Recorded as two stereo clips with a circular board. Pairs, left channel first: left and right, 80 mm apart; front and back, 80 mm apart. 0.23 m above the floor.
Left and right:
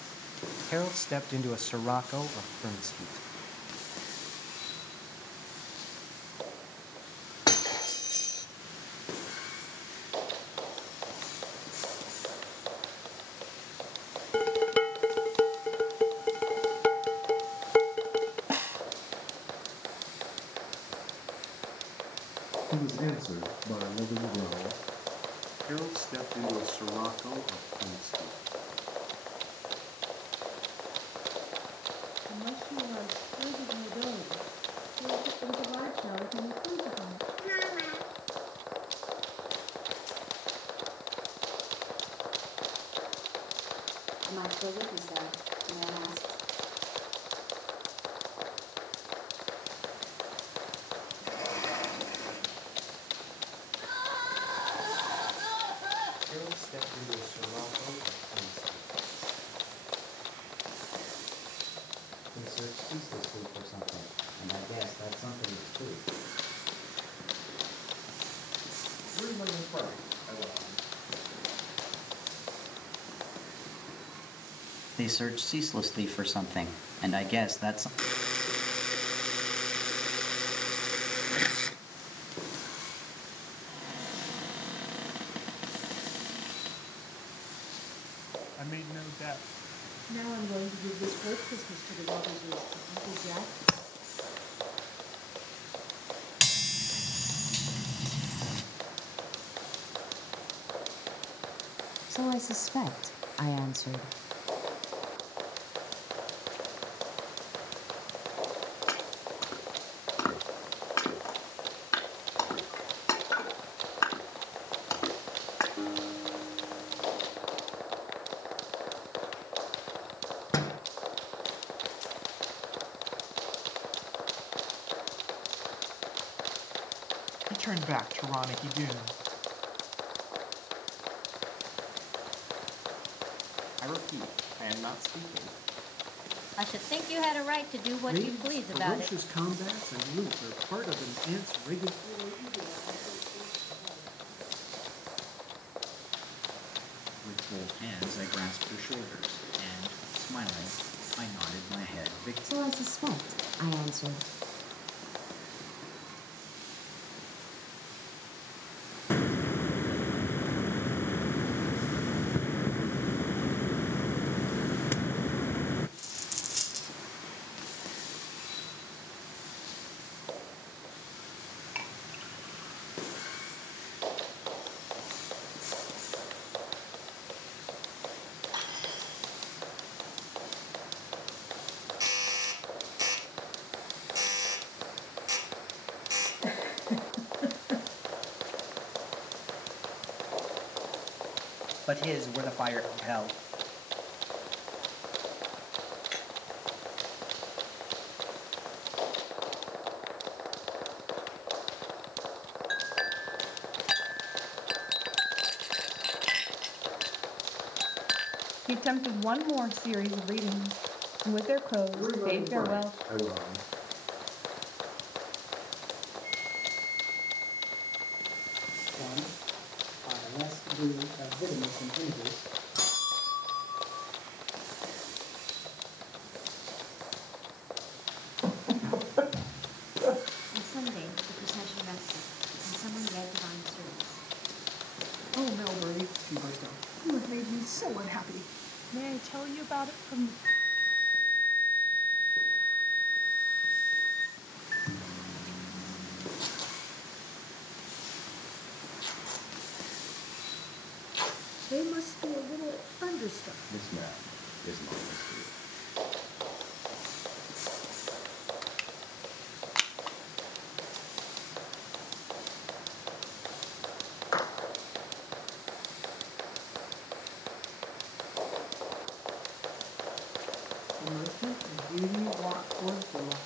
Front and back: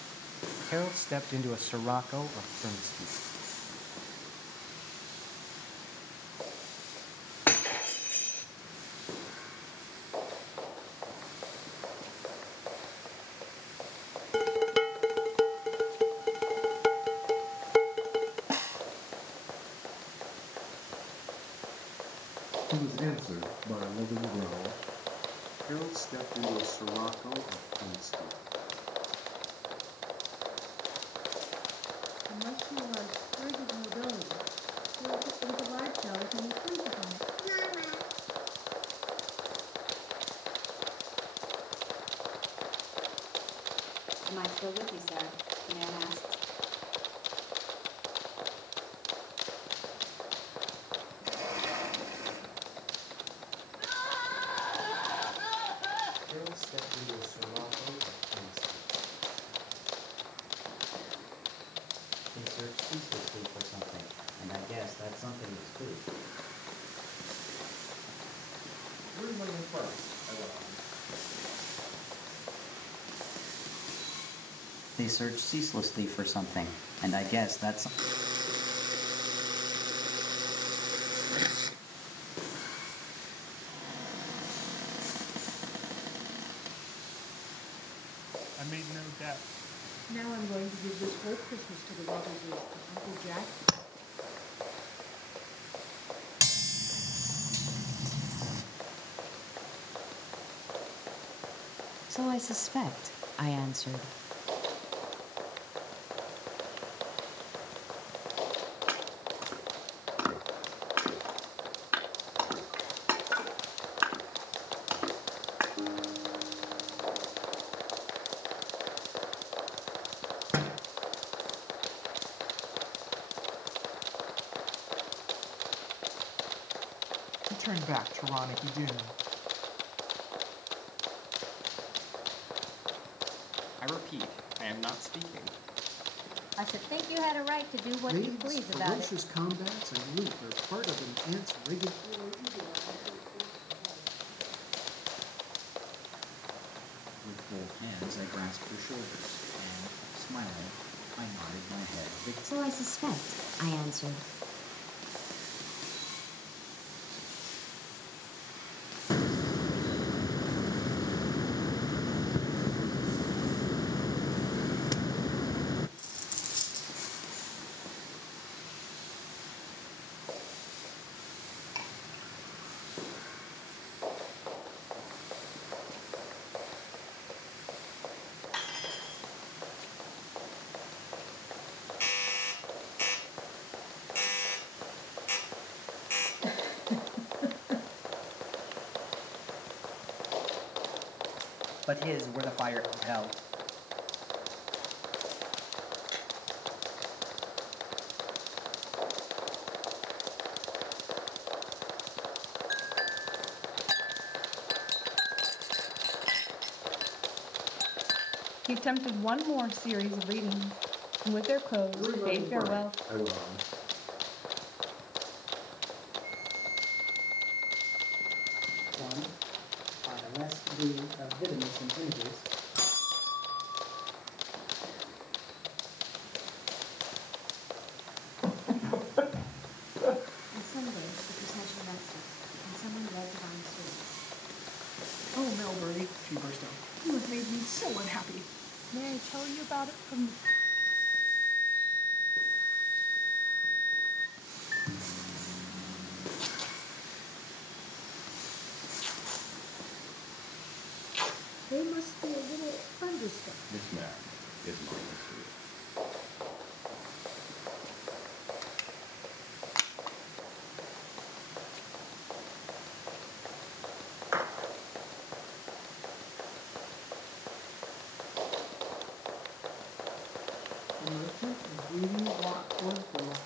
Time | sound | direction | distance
0.7 | a man speaking | 145° left | 1.0 m
7.5 | breaking glass | 65° left | 1.4 m
14.3 | dishes clattering | 90° left | 0.6 m
18.5 | a snare drum | 140° right | 0.7 m
22.7 | a man speaking | 120° left | 3 m
25.7 | a man speaking | 15° right | 3 m
32.3 | a woman speaking | 110° right | 3.5 m
35.4 | a woman speaking | 100° left | 3.5 m
37.4 | a child speaking | 30° left | 2.5 m
44.3 | a woman speaking | 75° right | 6 m
51.2 | a sliding door | 135° left | 4.5 m
53.8 | crying | 70° right | 3 m
56.3 | a man speaking | 165° right | 6.5 m
62.4 | a man speaking | 105° left | 7 m
69.1 | a man speaking | 145° left | 8 m
75.0 | a man speaking | 10° right | 1.9 m
78.0 | a buzzer | 170° left | 0.9 m
83.7 | a cupboard door | 155° right | 2 m
88.6 | a man speaking | 105° left | 1.5 m
90.1 | a woman speaking | 70° right | 3.5 m
93.7 | tapping | 160° left | 0.8 m
96.4 | a chime | straight behind | 1.5 m
102.1 | a woman speaking | 95° left | 1.3 m
108.9 | chopping | 125° left | 3 m
115.8 | a guitar | 170° right | 7.5 m
120.5 | a door slam | 125° left | 2 m
127.5 | a man speaking | 160° right | 1.6 m
133.8 | a man speaking | 95° right | 2 m
136.6 | a woman speaking | 165° left | 1.2 m
138.1 | a man speaking | 150° right | 2.5 m
142.0 | a woman speaking | 130° left | 6 m
147.2 | a man speaking | 165° left | 3 m
152.4 | a woman speaking | 95° right | 2.5 m
159.1 | a hiss | 30° left | 0.6 m
166.0 | a dropped coin | straight ahead | 3 m
171.8 | a clink | 155° right | 3 m
178.5 | cutlery clinking | 80° right | 9.5 m
182.0 | a doorbell | 60° right | 6 m
186.4 | a giggle | 35° left | 3 m
191.9 | a man speaking | 165° right | 1.6 m
196.1 | breaking glass | 170° right | 8 m
202.7 | a clink | 170° right | 0.8 m
208.7 | a woman speaking | 55° right | 1.6 m
211.9 | a man speaking | 130° right | 4.5 m
216.2 | a flute | 130° left | 5.5 m
219.0 | a man speaking | 115° left | 5.5 m
222.8 | a bell | 55° left | 4 m
228.4 | laughter | 65° right | 1.1 m
230.5 | a woman speaking | 5° right | 2.5 m
235.3 | a man speaking | 80° right | 2 m
238.9 | a woman speaking | straight ahead | 0.9 m
240.4 | a flute | 40° left | 1.3 m
244.7 | a microwave | 135° left | 1.8 m
246.4 | tearing paper | 80° left | 3 m
251.7 | a woman speaking | straight ahead | 2.5 m
253.7 | a man speaking | 115° left | 4 m
258.6 | crushing | 10° left | 1.0 m
264.3 | a gunshot | 125° left | 0.6 m
271.0 | a woman speaking | 25° right | 4 m